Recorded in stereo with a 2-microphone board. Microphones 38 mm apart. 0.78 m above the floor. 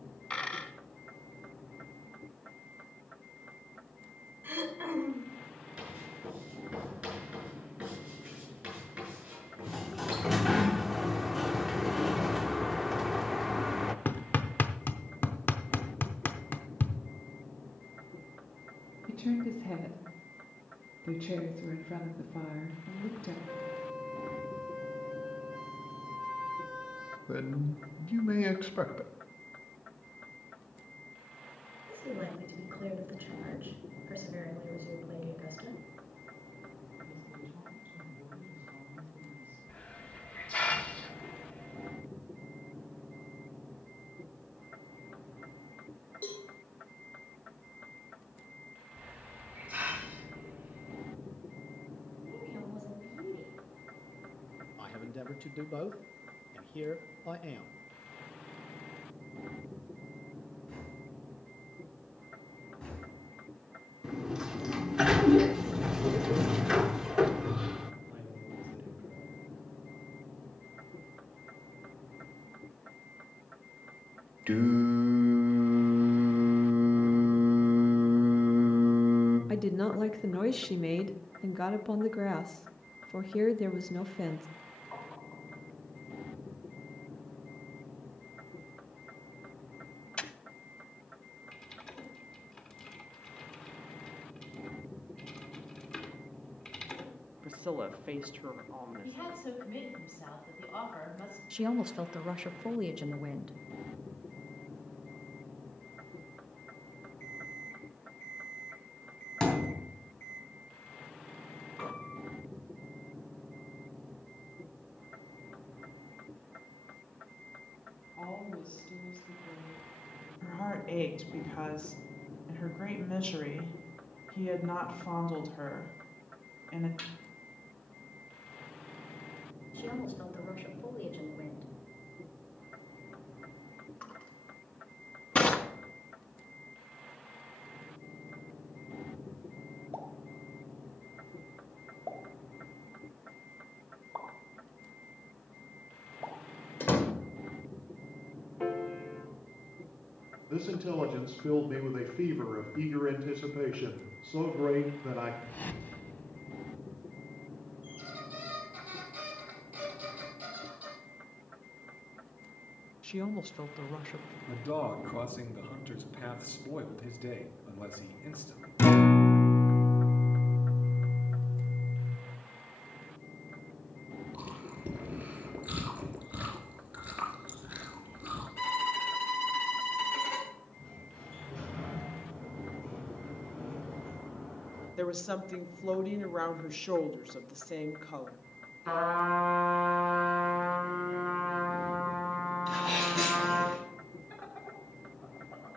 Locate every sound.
0.3 s a dropped coin: 30° left (ahead or behind), 1.2 m
4.4 s throat clearing: 65° right (ahead or behind), 1.7 m
5.8 s writing: 25° right (ahead or behind), 7 m
9.7 s a sliding door: 5° right (ahead or behind), 0.7 m
14.1 s hammering: 55° left (ahead or behind), 0.7 m
19.1 s a woman speaking: 35° left (ahead or behind), 1.1 m
23.5 s a flute: 25° right (ahead or behind), 0.8 m
27.3 s a man speaking: 40° left (ahead or behind), 0.8 m
31.9 s a woman speaking: 60° right (ahead or behind), 3.5 m
37.0 s a woman speaking: 40° right (ahead or behind), 7 m
39.7 s a hiss: 40° left (ahead or behind), 1.0 m
46.2 s a cowbell: 45° left (ahead or behind), 6 m
49.0 s a hiss: 40° right (ahead or behind), 3 m
52.1 s a woman speaking: 15° right (ahead or behind), 7 m
54.8 s a man speaking: 30° left (ahead or behind), 0.5 m
60.7 s knocking: 20° left (ahead or behind), 4 m
64.0 s a sliding door: 15° right (ahead or behind), 0.6 m
68.1 s a man speaking: 40° right (ahead or behind), 5 m
74.5 s singing: 45° right (ahead or behind), 1.2 m
79.5 s a woman speaking: 10° left (ahead or behind), 0.6 m
84.9 s tapping: 50° left (ahead or behind), 5 m
90.2 s breathing: 30° left (ahead or behind), 0.6 m
91.5 s typing on a keyboard: 25° left (ahead or behind), 1.8 m
97.4 s a woman speaking: 35° right (ahead or behind), 0.7 m
99.0 s a woman speaking: 70° left (ahead or behind), 3.5 m
101.5 s a woman speaking: 20° right (ahead or behind), 0.6 m
107.2 s an alarm clock: 85° left, 3 m
109.4 s a thud: 20° left (ahead or behind), 3 m
111.8 s a piano: 15° left (ahead or behind), 4 m
118.2 s a woman speaking: 35° left (ahead or behind), 5 m
120.4 s a woman speaking: 30° left (ahead or behind), 1.4 m
127.0 s a snare drum: 15° left (ahead or behind), 4.5 m
129.7 s a woman speaking: 55° left (ahead or behind), 2 m
134.0 s crushing: 40° left (ahead or behind), 1.5 m
139.9 s a pop: 60° right (ahead or behind), 1.7 m
146.8 s a door slam: 65° left (ahead or behind), 1.9 m
148.6 s a piano: 15° left (ahead or behind), 1.3 m
150.5 s a man speaking: 30° right (ahead or behind), 1.2 m
155.4 s a whoosh: 50° left (ahead or behind), 0.9 m
157.8 s a squeak: 35° right (ahead or behind), 6 m
163.0 s a woman speaking: 25° left (ahead or behind), 0.5 m
164.5 s a man speaking: 55° left (ahead or behind), 1.5 m
168.8 s a guitar: 85° left, 0.9 m
174.3 s chewing: 40° right (ahead or behind), 4 m
178.6 s a violin: 80° left, 4.5 m
180.8 s a sliding door: 20° left (ahead or behind), 5 m
185.0 s a woman speaking: 15° left (ahead or behind), 0.9 m
188.8 s a trumpet: centre (ahead or behind), 6 m
192.7 s a sneeze: centre (ahead or behind), 6.5 m
194.3 s laughter: 65° left (ahead or behind), 1.8 m